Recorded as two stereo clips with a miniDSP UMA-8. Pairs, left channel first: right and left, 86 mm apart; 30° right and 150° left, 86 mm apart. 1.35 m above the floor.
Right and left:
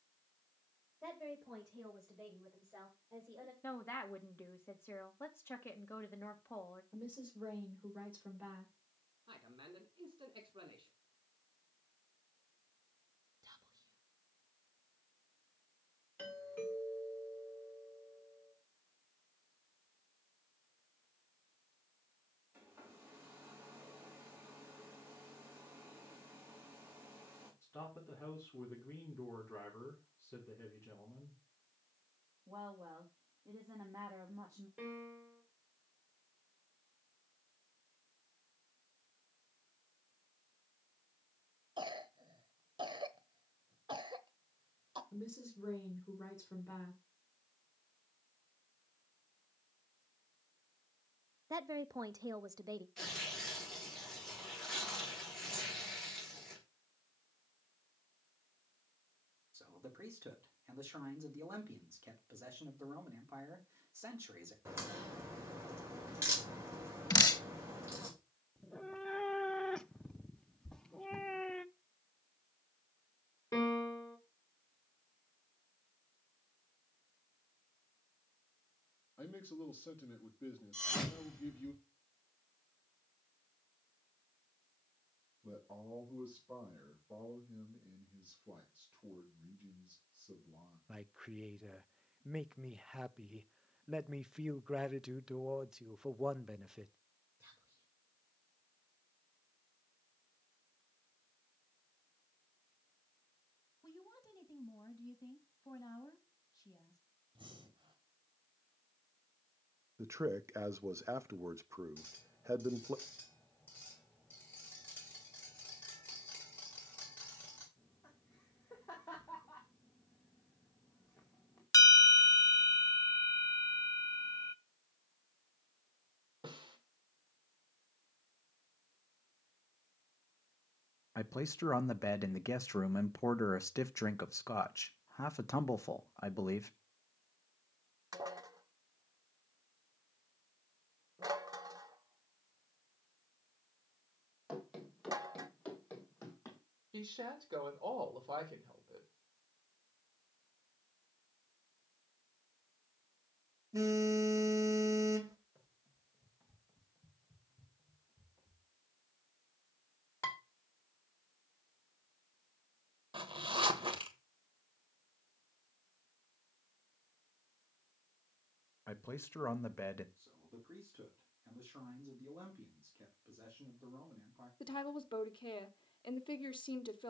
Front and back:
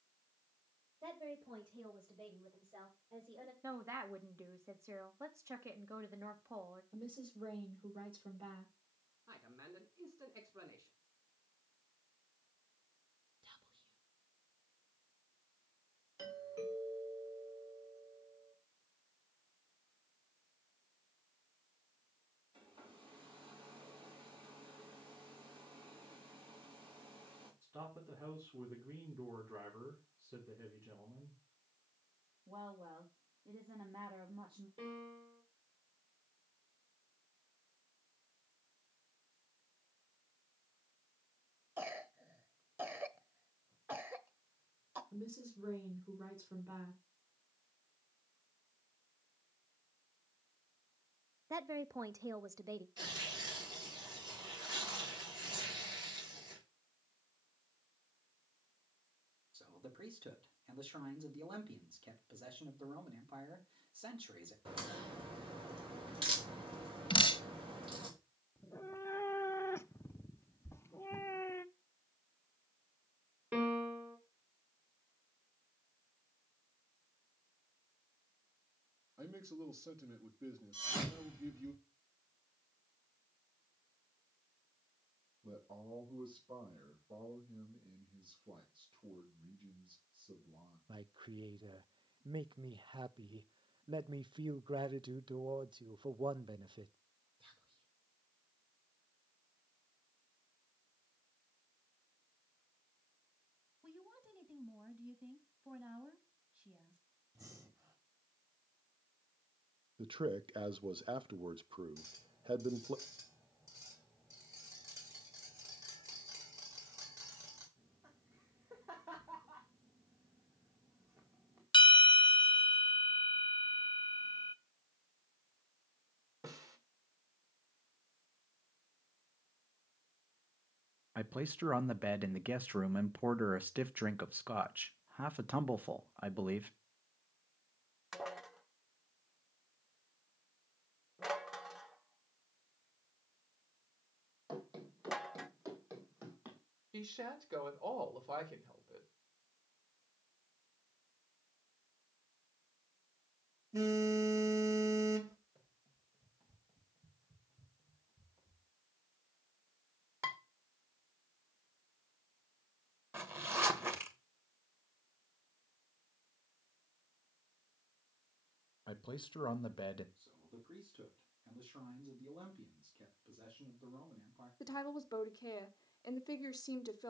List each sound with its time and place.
1.0 s a woman speaking: 175° left, 6 m; by 3.5 s 150° left, 5.5 m
3.6 s a woman speaking: 150° right, 1.9 m
6.9 s a woman speaking: 160° left, 6 m
9.3 s a man speaking: 105° left, 4.5 m
13.4 s whispering: 130° left, 1.5 m
16.2 s a doorbell: 160° right, 5 m
22.5 s a hair dryer: 155° left, 3.5 m
27.6 s a man speaking: 150° right, 4.5 m
32.5 s a woman speaking: 140° left, 2 m
34.8 s a piano: 170° left, 4 m
41.8 s a cough: 85° left, 1.2 m
45.1 s a woman speaking: 150° right, 5 m
51.5 s a woman speaking: 115° left, 0.6 m
53.0 s tearing paper: 175° right, 5 m
59.5 s a man speaking: 150° left, 3 m
64.7 s a crack: 150° left, 4.5 m
67.1 s dripping: 50° right, 1.3 m
68.6 s a cat meowing: 20° right, 0.5 m
70.7 s a thud: 115° right, 1.8 m
73.5 s a piano: 140° right, 3 m
79.2 s a man speaking: 155° right, 2 m
80.7 s a thud: 175° right, 6 m
85.4 s a man speaking: 160° left, 5 m
90.9 s a man speaking: 170° left, 0.5 m
97.4 s whispering: 155° left, 5.5 m
103.8 s a woman speaking: 140° right, 2.5 m
107.3 s breathing: 100° left, 2 m
110.0 s a man speaking: 145° left, 0.8 m
112.0 s a clink: 160° right, 5.5 m
117.8 s laughter: 150° right, 2.5 m
121.7 s a bell: 45° right, 0.5 m
126.4 s a snare drum: 105° left, 1.5 m
131.2 s a man speaking: 140° right, 0.8 m
138.1 s dishes clattering: 65° left, 0.7 m
144.5 s running footsteps: 165° left, 3 m; by 146.6 s 145° right, 4 m
146.9 s a woman speaking: 120° left, 3 m
153.7 s a phone buzzing: 120° left, 1.3 m
155.6 s running footsteps: 160° left, 7 m
160.2 s dishes clattering: 150° right, 3 m
163.1 s a zipper: 90° left, 1.2 m
168.9 s a man speaking: 30° right, 0.8 m
170.2 s a man speaking: 150° left, 3 m
174.6 s a woman speaking: 70° right, 1.0 m